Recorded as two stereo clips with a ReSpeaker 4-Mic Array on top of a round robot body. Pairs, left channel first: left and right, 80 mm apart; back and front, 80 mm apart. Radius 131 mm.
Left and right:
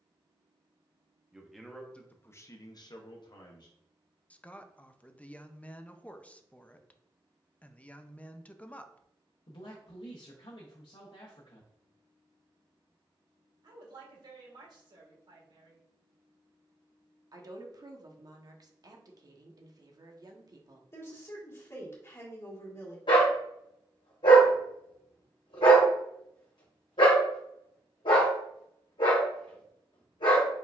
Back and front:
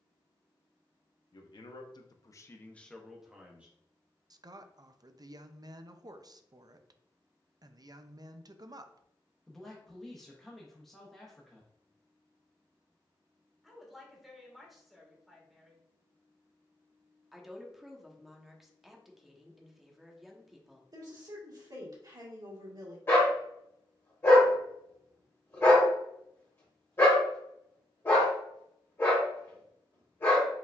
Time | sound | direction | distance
1.3 | a man speaking | 175° right | 1.1 m
4.3 | a woman speaking | 20° left | 0.5 m
9.5 | a man speaking | 90° left | 0.8 m
13.6 | a woman speaking | 90° right | 1.7 m
17.3 | a woman speaking | 85° right | 1.0 m
20.9 | a woman speaking | 35° left | 1.9 m
23.1 | a dog barking | 115° left | 1.4 m